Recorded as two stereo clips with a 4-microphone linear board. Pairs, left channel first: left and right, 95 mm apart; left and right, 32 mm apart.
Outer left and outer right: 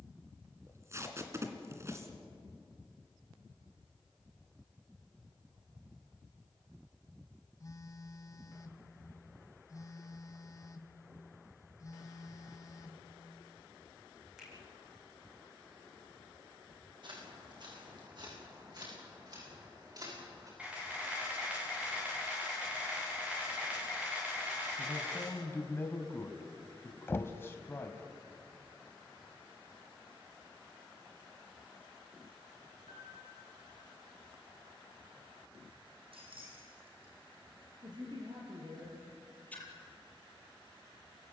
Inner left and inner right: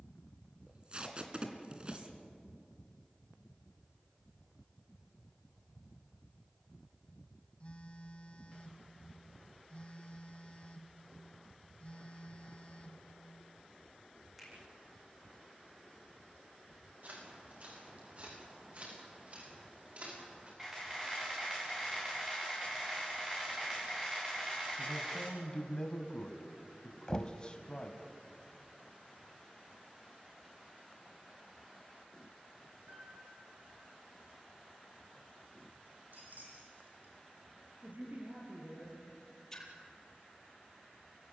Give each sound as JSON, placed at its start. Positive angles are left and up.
{"t": 0.7, "sound": "tape being pulled", "side_deg": -30, "distance_m": 2.5}
{"t": 7.6, "sound": "a phone buzzing", "side_deg": 35, "distance_m": 1.7}
{"t": 14.4, "sound": "a finger snap", "side_deg": -5, "distance_m": 8.0}
{"t": 17.0, "sound": "footsteps", "side_deg": -55, "distance_m": 10.0}
{"t": 20.6, "sound": "a camera shutter", "side_deg": -15, "distance_m": 7.0}
{"t": 24.8, "sound": "a man speaking", "side_deg": 25, "distance_m": 1.7}
{"t": 27.1, "sound": "knocking", "side_deg": 25, "distance_m": 0.8}
{"t": 32.9, "sound": "a piano", "side_deg": -65, "distance_m": 5.0}
{"t": 36.1, "sound": "keys jangling", "side_deg": -70, "distance_m": 7.5}
{"t": 37.8, "sound": "a man speaking", "side_deg": -50, "distance_m": 5.5}
{"t": 39.5, "sound": "a splash", "side_deg": 15, "distance_m": 4.5}